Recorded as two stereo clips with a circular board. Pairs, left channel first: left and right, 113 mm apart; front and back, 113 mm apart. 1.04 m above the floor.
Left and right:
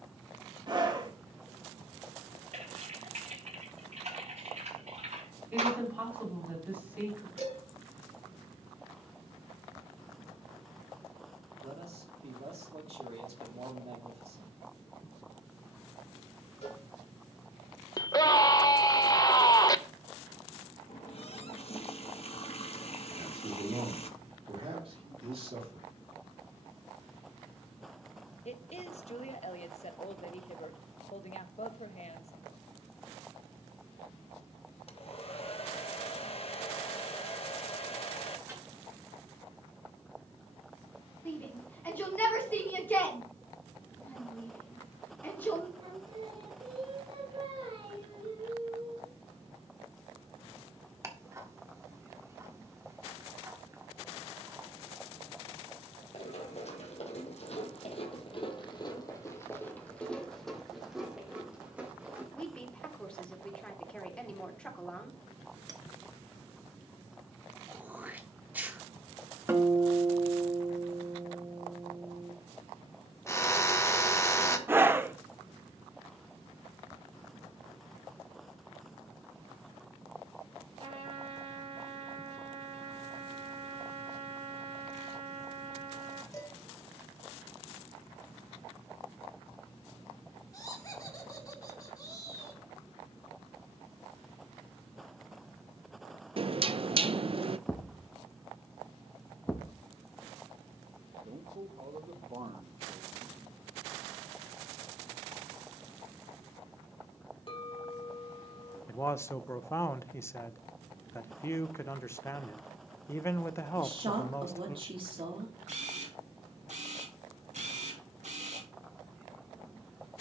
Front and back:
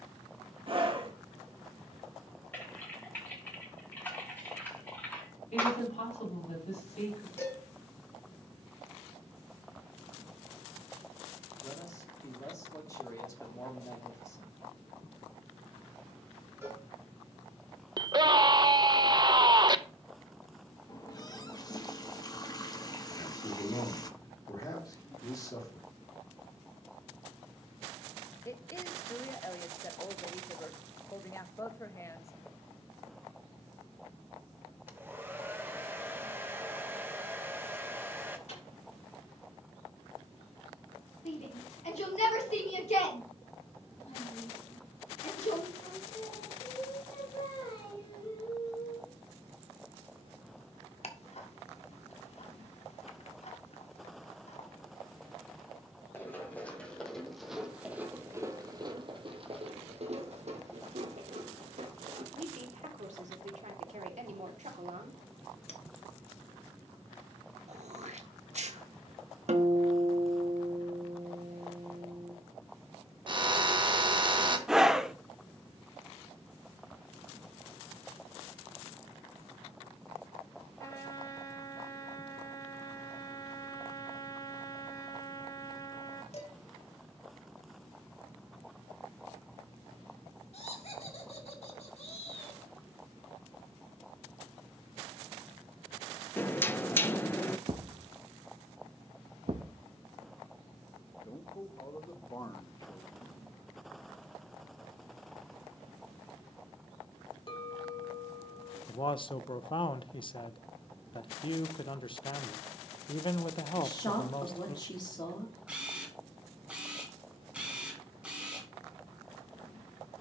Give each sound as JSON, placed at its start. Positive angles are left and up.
{"t": 0.7, "sound": "a scream", "azimuth_deg": -140, "distance_m": 1.8}
{"t": 2.5, "sound": "typing on a keyboard", "azimuth_deg": -75, "distance_m": 6.5}
{"t": 5.5, "sound": "a woman speaking", "azimuth_deg": -15, "distance_m": 5.5}
{"t": 7.4, "sound": "dishes clattering", "azimuth_deg": -70, "distance_m": 5.5}
{"t": 11.6, "sound": "a man speaking", "azimuth_deg": -60, "distance_m": 2.5}
{"t": 16.6, "sound": "a cowbell", "azimuth_deg": 110, "distance_m": 4.0}
{"t": 18.0, "sound": "a scream", "azimuth_deg": 140, "distance_m": 0.8}
{"t": 20.9, "sound": "a running tap", "azimuth_deg": 60, "distance_m": 1.0}
{"t": 23.1, "sound": "a man speaking", "azimuth_deg": -55, "distance_m": 3.5}
{"t": 28.4, "sound": "a woman speaking", "azimuth_deg": 65, "distance_m": 0.9}
{"t": 34.9, "sound": "a hair dryer", "azimuth_deg": 110, "distance_m": 1.2}
{"t": 38.5, "sound": "a microwave", "azimuth_deg": -25, "distance_m": 6.0}
{"t": 41.2, "sound": "a shout", "azimuth_deg": 15, "distance_m": 3.0}
{"t": 45.8, "sound": "singing", "azimuth_deg": -45, "distance_m": 6.0}
{"t": 51.0, "sound": "ticking", "azimuth_deg": -25, "distance_m": 1.6}
{"t": 56.1, "sound": "running footsteps", "azimuth_deg": 75, "distance_m": 3.0}
{"t": 62.3, "sound": "a woman speaking", "azimuth_deg": 170, "distance_m": 2.5}
{"t": 65.7, "sound": "a clink", "azimuth_deg": -30, "distance_m": 1.2}
{"t": 67.7, "sound": "throat clearing", "azimuth_deg": -165, "distance_m": 1.2}
{"t": 69.5, "sound": "a guitar", "azimuth_deg": -160, "distance_m": 1.3}
{"t": 73.3, "sound": "a drill", "azimuth_deg": 150, "distance_m": 1.2}
{"t": 74.7, "sound": "a scream", "azimuth_deg": -100, "distance_m": 0.7}
{"t": 80.8, "sound": "a trumpet", "azimuth_deg": -60, "distance_m": 6.0}
{"t": 86.3, "sound": "dishes clattering", "azimuth_deg": 30, "distance_m": 2.5}
{"t": 90.5, "sound": "laughter", "azimuth_deg": 30, "distance_m": 2.5}
{"t": 96.4, "sound": "knocking", "azimuth_deg": -70, "distance_m": 0.5}
{"t": 97.7, "sound": "a thud", "azimuth_deg": 165, "distance_m": 0.7}
{"t": 101.2, "sound": "a man speaking", "azimuth_deg": -55, "distance_m": 1.0}
{"t": 107.5, "sound": "a clink", "azimuth_deg": 45, "distance_m": 1.9}
{"t": 108.9, "sound": "a man speaking", "azimuth_deg": 30, "distance_m": 0.5}
{"t": 113.8, "sound": "a woman speaking", "azimuth_deg": -50, "distance_m": 3.0}
{"t": 115.7, "sound": "a camera shutter", "azimuth_deg": -100, "distance_m": 3.5}